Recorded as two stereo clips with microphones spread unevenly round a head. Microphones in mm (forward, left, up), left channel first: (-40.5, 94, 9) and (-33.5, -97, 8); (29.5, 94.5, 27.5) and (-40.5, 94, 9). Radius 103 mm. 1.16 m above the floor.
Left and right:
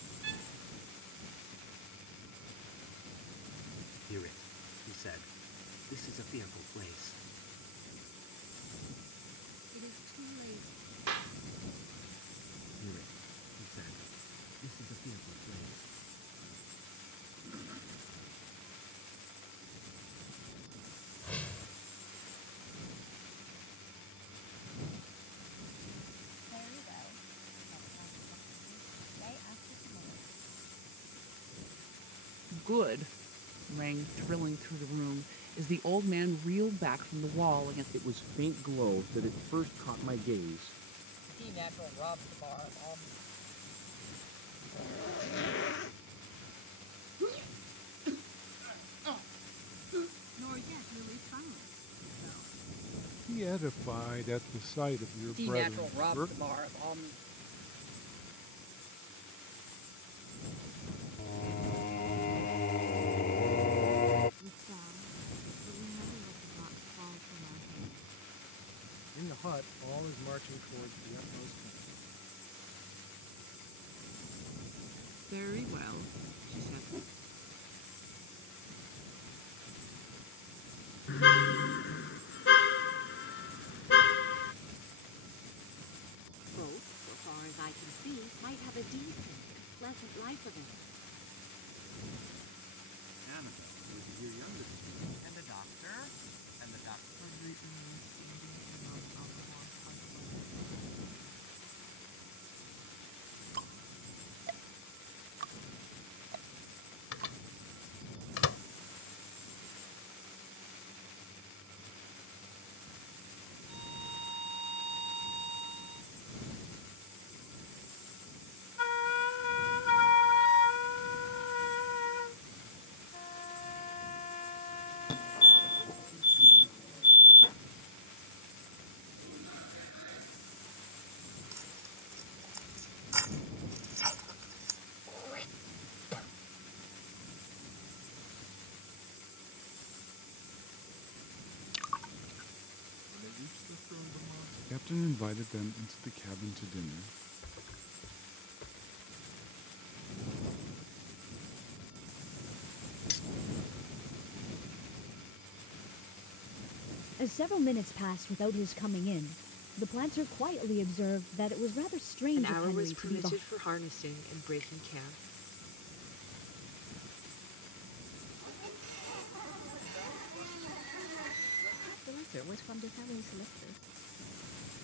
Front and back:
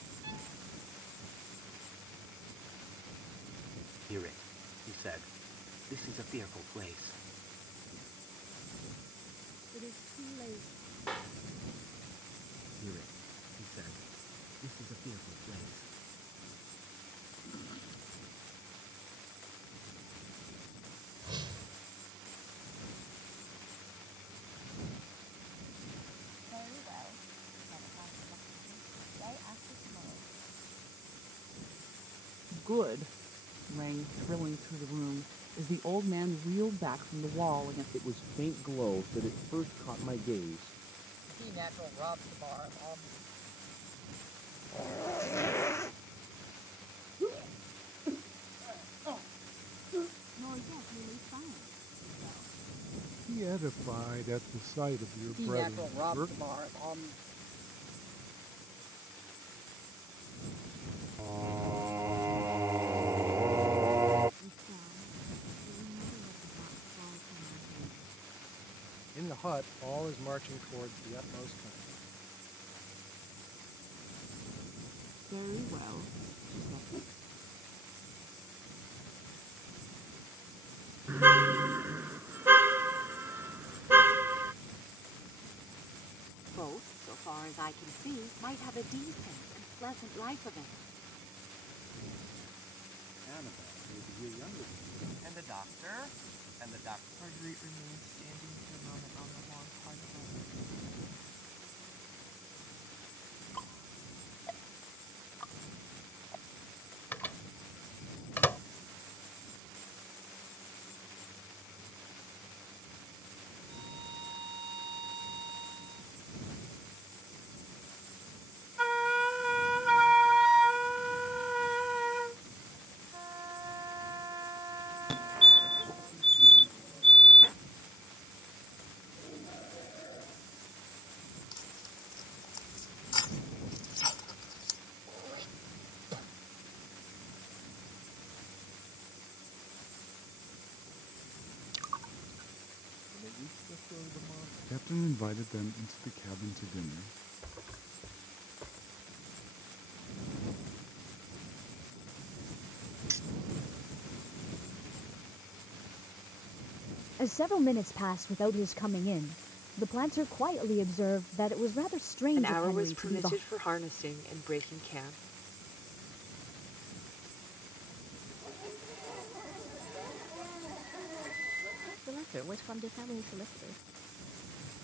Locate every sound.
0.2 s a violin: 110° right
4.1 s a man speaking: 110° left
9.7 s a woman speaking: 85° right
11.1 s a clap: 85° right
12.8 s a man speaking: 125° left
17.3 s a drawer: 10° right
21.2 s a whoosh: 175° left
26.5 s a woman speaking: 140° left
32.5 s a woman speaking: 130° right
37.9 s a man speaking: 85° right
41.3 s a woman speaking: 150° left
44.7 s a zipper: 55° left
47.2 s a shout: 105° right
50.4 s a woman speaking: 120° right
53.3 s a man speaking: straight behind
55.3 s a woman speaking: 125° right
61.2 s singing: 130° left
64.4 s a woman speaking: 150° right
69.2 s a man speaking: 80° left
75.3 s a woman speaking: 125° right
76.9 s a whoosh: 10° right
81.1 s a car horn: 120° left
86.5 s a woman speaking: 50° left
93.3 s a man speaking: 80° right
95.2 s a man speaking: 110° left
97.2 s a woman speaking: 90° left
103.5 s ticking: 60° right
107.1 s a microwave: 60° left
113.7 s a violin: 145° right
118.8 s a flute: 95° left
123.1 s a trumpet: 145° left
125.1 s a fire alarm: 115° left
129.2 s a shout: 70° right
131.5 s tearing paper: 10° right
135.1 s throat clearing: 175° left
141.7 s a splash: 175° left
143.1 s a man speaking: 75° right
144.7 s a man speaking: 5° left
147.4 s a thud: 115° left
153.1 s keys jangling: 125° left
157.2 s a woman speaking: 55° left
162.4 s a woman speaking: 60° left
164.6 s a finger snap: 10° left
168.3 s a squeak: 90° right
172.1 s a woman speaking: 120° left